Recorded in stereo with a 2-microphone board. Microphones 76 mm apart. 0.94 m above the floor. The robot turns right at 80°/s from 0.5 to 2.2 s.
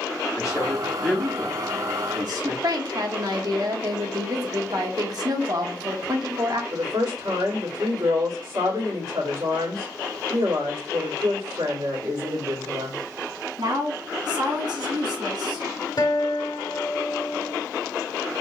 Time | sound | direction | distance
0.4 | a man speaking | 40° left (ahead or behind) | 2 m
2.6 | a woman speaking | 55° right (ahead or behind) | 1.0 m
6.7 | a woman speaking | 65° right (ahead or behind) | 1.9 m
13.6 | a woman speaking | 75° right (ahead or behind) | 2.0 m
16.0 | a guitar | 65° left (ahead or behind) | 1.1 m